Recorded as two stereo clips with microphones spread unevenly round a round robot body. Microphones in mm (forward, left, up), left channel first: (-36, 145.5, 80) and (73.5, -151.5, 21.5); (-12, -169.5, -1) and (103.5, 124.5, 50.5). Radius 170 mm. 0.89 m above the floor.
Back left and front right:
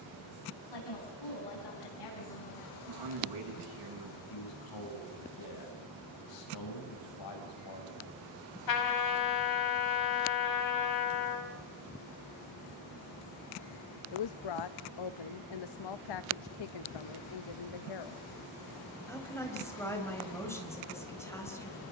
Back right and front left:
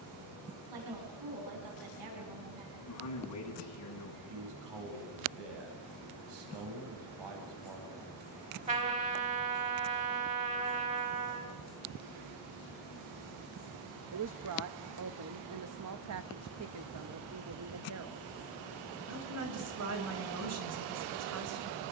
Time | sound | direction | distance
0.7 | a woman speaking | 100° left | 9.5 m
2.9 | a man speaking | 75° right | 8.5 m
4.3 | a man speaking | 90° left | 6.5 m
8.7 | a trumpet | 140° left | 4.5 m
14.1 | a woman speaking | 115° left | 0.8 m
19.1 | a woman speaking | 25° left | 5 m